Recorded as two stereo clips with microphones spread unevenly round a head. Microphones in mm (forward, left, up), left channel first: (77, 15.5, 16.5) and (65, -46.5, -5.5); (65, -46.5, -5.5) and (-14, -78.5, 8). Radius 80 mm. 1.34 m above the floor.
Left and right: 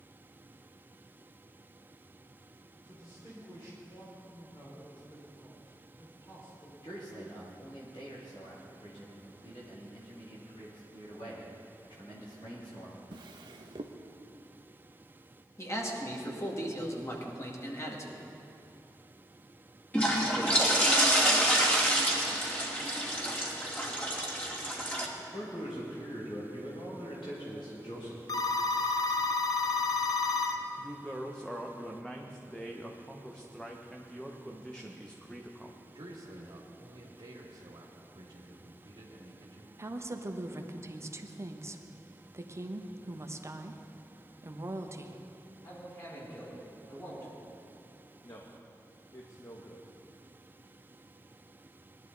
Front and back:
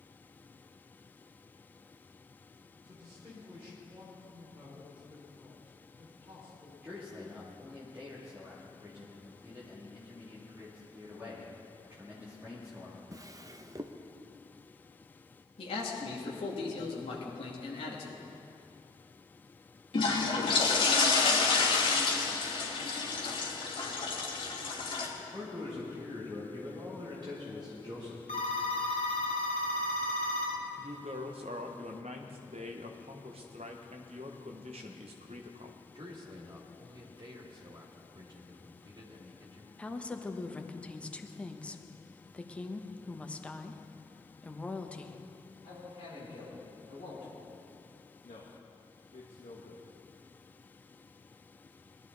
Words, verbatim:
To distinguish one from another is difficult, impossible. Curiously enough, only a day or so after Bridget completed and the intermediate periods cleared away, a tremendous rainstorm. He asked me for full details of my complaint and attitude. Burglars appear to have given all their attention to Saint Joseph. You girls are on your ninth day of hunger strike and your condition is critical. Curiously enough, only a day or so after Bridget completed and the intermediate... Palace of the Louvre contains two things: the king who must die, and royalty. I won't have it, Gil. I won't. No, it's no good.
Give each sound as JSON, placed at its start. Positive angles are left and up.
{"t": 2.9, "sound": "a man speaking", "azimuth_deg": 140, "distance_m": 3.5}
{"t": 6.8, "sound": "a man speaking", "azimuth_deg": 125, "distance_m": 2.5}
{"t": 13.1, "sound": "a drawer", "azimuth_deg": -130, "distance_m": 0.7}
{"t": 15.6, "sound": "a man speaking", "azimuth_deg": 35, "distance_m": 2.5}
{"t": 19.9, "sound": "a toilet flushing", "azimuth_deg": 15, "distance_m": 3.0}
{"t": 25.2, "sound": "a man speaking", "azimuth_deg": 135, "distance_m": 2.0}
{"t": 28.3, "sound": "a phone ringing", "azimuth_deg": 75, "distance_m": 0.8}
{"t": 30.8, "sound": "a woman speaking", "azimuth_deg": 165, "distance_m": 0.9}
{"t": 36.0, "sound": "a man speaking", "azimuth_deg": -130, "distance_m": 1.9}
{"t": 39.8, "sound": "a woman speaking", "azimuth_deg": -55, "distance_m": 1.2}
{"t": 45.6, "sound": "a man speaking", "azimuth_deg": 55, "distance_m": 5.0}
{"t": 48.2, "sound": "a man speaking", "azimuth_deg": 50, "distance_m": 1.3}